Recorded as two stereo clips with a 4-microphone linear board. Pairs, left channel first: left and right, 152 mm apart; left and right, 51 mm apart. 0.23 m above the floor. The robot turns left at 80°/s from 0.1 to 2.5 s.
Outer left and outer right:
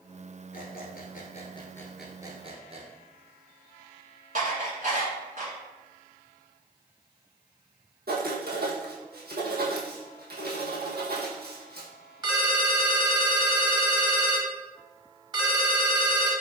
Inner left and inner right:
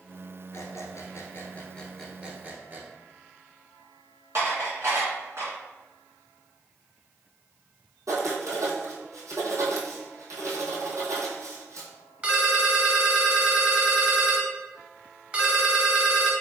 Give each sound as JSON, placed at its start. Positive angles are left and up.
{"t": 0.5, "sound": "a squeak", "side_deg": 65, "distance_m": 1.1}
{"t": 4.3, "sound": "dishes clattering", "side_deg": -60, "distance_m": 1.8}
{"t": 8.1, "sound": "writing", "side_deg": -90, "distance_m": 1.4}
{"t": 12.2, "sound": "a ringtone", "side_deg": -30, "distance_m": 1.5}